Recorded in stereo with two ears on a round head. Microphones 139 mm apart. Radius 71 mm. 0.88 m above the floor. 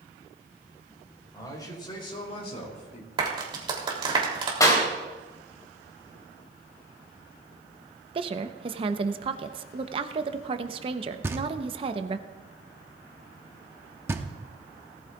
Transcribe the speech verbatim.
I should say so myself. Fisher, his hands in his pockets, looked after the departing stranger, nodding his head in rep-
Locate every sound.
1.3 s a man speaking: 25° left (ahead or behind), 4 m; by 3.1 s 60° left (ahead or behind), 2.5 m
3.2 s a clap: 30° right (ahead or behind), 3 m
4.6 s a clap: 25° left (ahead or behind), 3.5 m
8.2 s a woman speaking: 35° right (ahead or behind), 0.7 m
11.2 s knocking: 15° right (ahead or behind), 0.9 m